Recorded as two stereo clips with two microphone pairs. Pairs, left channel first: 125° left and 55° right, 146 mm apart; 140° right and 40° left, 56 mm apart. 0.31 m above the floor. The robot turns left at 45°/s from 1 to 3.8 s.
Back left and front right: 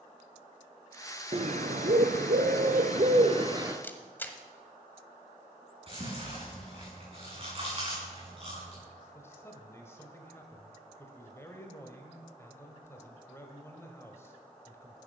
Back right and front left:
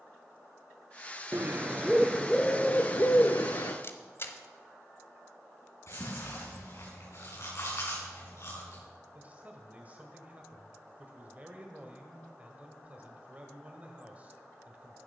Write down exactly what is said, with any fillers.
But suddenly something happened, which was very annoying and unpleasant for everyone in the house, and completely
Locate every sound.
1.3 s a bird: 10° right, 1.0 m; by 3.7 s 120° right, 1.0 m
3.8 s a camera shutter: 160° right, 1.1 m
5.9 s chewing: 105° right, 7.5 m
9.1 s a man speaking: 70° left, 1.5 m